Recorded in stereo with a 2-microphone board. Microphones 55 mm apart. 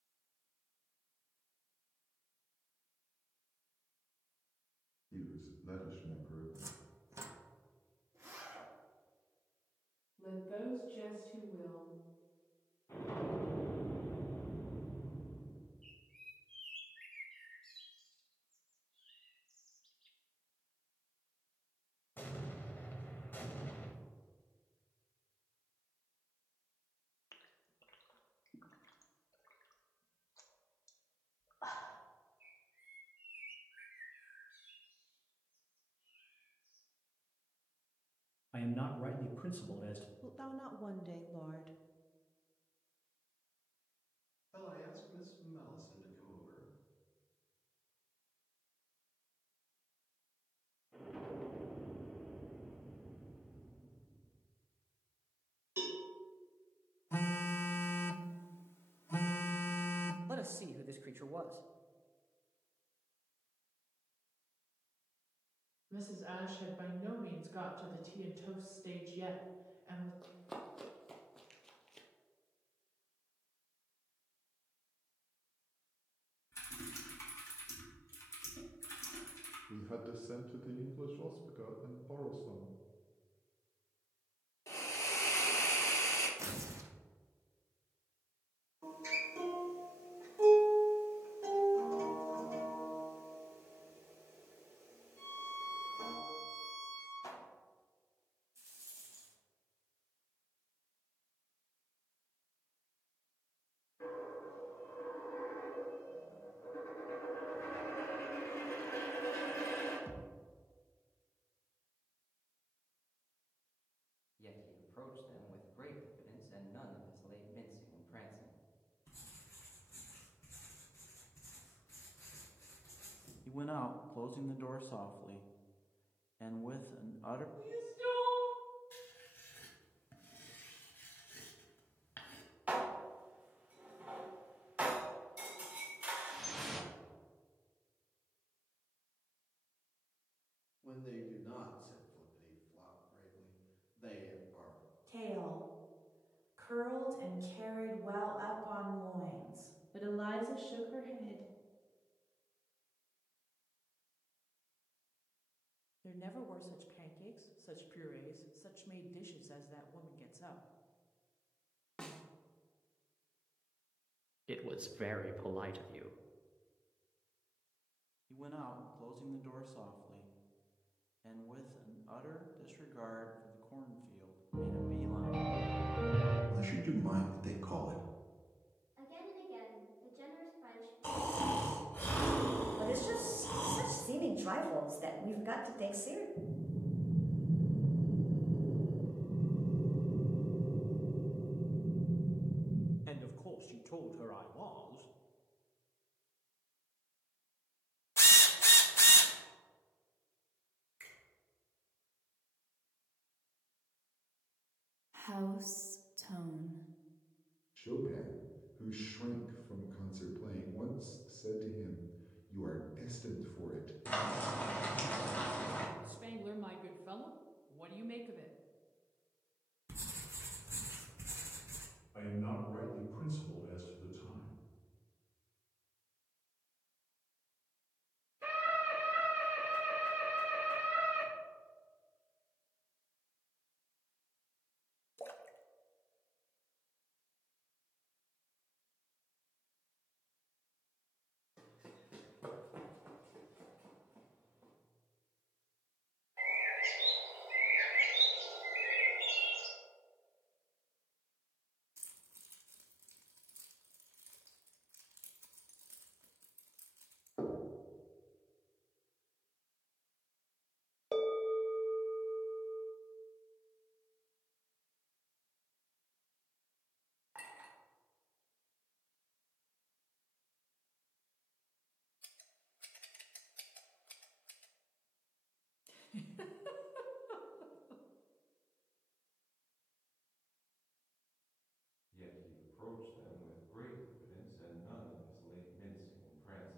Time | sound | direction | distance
5.1 | a man speaking | 85° left | 3 m
6.5 | a cupboard door | 65° right (ahead or behind) | 0.7 m
8.1 | a zipper | 65° right (ahead or behind) | 3.5 m
10.2 | a woman speaking | 30° left (ahead or behind) | 1.7 m
12.9 | an explosion | 75° left (ahead or behind) | 1.8 m
15.8 | a bird | 15° left (ahead or behind) | 1.3 m
22.2 | an explosion | 40° left (ahead or behind) | 1.0 m
27.3 | a gasp | 85° left | 0.8 m
32.4 | a bird | 40° right (ahead or behind) | 3 m
38.5 | a man speaking | 35° left (ahead or behind) | 0.9 m
40.2 | a woman speaking | 10° left (ahead or behind) | 0.5 m
44.5 | a man speaking | 75° left (ahead or behind) | 3.5 m
50.9 | an explosion | centre (ahead or behind) | 1.6 m
55.8 | a cowbell | 55° right (ahead or behind) | 2 m
57.1 | a phone buzzing | 45° left (ahead or behind) | 0.6 m
60.3 | a man speaking | 45° right (ahead or behind) | 0.6 m
65.9 | a woman speaking | 70° right (ahead or behind) | 2.5 m
70.2 | running footsteps | 10° left (ahead or behind) | 1.8 m
76.5 | typing on a keyboard | 65° left (ahead or behind) | 1.9 m
79.7 | a man speaking | 30° right (ahead or behind) | 0.9 m
84.7 | a hiss | 70° left (ahead or behind) | 1.1 m
86.4 | tearing paper | 70° right (ahead or behind) | 0.8 m
88.8 | a guitar | 60° right (ahead or behind) | 2.5 m
95.2 | a violin | 60° left (ahead or behind) | 3 m
97.2 | dishes clattering | 85° left | 1.0 m
98.5 | a rattle | 65° right (ahead or behind) | 2.5 m
104.0 | a dropped coin | 80° left | 3 m
110.1 | a thud | 50° right (ahead or behind) | 0.8 m
114.4 | a man speaking | 50° left (ahead or behind) | 1.5 m
119.1 | writing | 70° left (ahead or behind) | 2.5 m
123.5 | a man speaking | 35° left (ahead or behind) | 0.5 m
127.6 | crying | 40° right (ahead or behind) | 2.5 m
128.9 | writing | 45° left (ahead or behind) | 1.2 m
132.7 | dishes clattering | 30° right (ahead or behind) | 1.7 m
136.3 | dripping | centre (ahead or behind) | 1.0 m
140.8 | a man speaking | 25° left (ahead or behind) | 2 m
145.1 | a woman speaking | 80° right | 2.5 m
149.9 | a woman speaking | 5° left (ahead or behind) | 1.1 m
156.0 | a woman speaking | 55° left (ahead or behind) | 0.8 m
162.0 | a snare drum | 15° left (ahead or behind) | 0.8 m
164.5 | a man speaking | 20° right (ahead or behind) | 0.6 m
168.3 | a man speaking | 5° right (ahead or behind) | 0.9 m
174.5 | a piano | 10° right (ahead or behind) | 2.5 m
176.5 | a man speaking | 65° right (ahead or behind) | 1.4 m
179.0 | a woman speaking | 75° right (ahead or behind) | 3.5 m
181.0 | snoring | 50° left (ahead or behind) | 2.5 m
182.8 | a woman speaking | 40° right (ahead or behind) | 1.3 m
186.4 | breathing | 15° left (ahead or behind) | 0.8 m
193.1 | a man speaking | 60° left (ahead or behind) | 0.7 m
198.2 | a drill | 55° left (ahead or behind) | 0.7 m
201.0 | a finger snap | 30° right (ahead or behind) | 3 m
205.1 | a woman speaking | 50° right (ahead or behind) | 0.5 m
207.8 | a man speaking | 35° left (ahead or behind) | 1.5 m
214.1 | frying | 35° left (ahead or behind) | 1.4 m
216.0 | a woman speaking | 35° right (ahead or behind) | 0.9 m
219.9 | writing | 60° right (ahead or behind) | 1.4 m
222.1 | a man speaking | 75° left (ahead or behind) | 3 m
228.4 | a scream | 55° right (ahead or behind) | 3 m
235.2 | a splash | 45° left (ahead or behind) | 0.5 m
241.6 | running footsteps | 15° right (ahead or behind) | 1.8 m
246.4 | a bird | 60° right (ahead or behind) | 2 m
252.0 | keys jangling | 55° right (ahead or behind) | 1.0 m
257.4 | knocking | 70° left (ahead or behind) | 1.6 m
261.1 | a bell | 5° left (ahead or behind) | 0.9 m
267.4 | a clink | 35° right (ahead or behind) | 2 m
272.2 | scissors | 30° left (ahead or behind) | 0.6 m
275.9 | a giggle | 35° left (ahead or behind) | 0.8 m
282.1 | a man speaking | 55° left (ahead or behind) | 3.5 m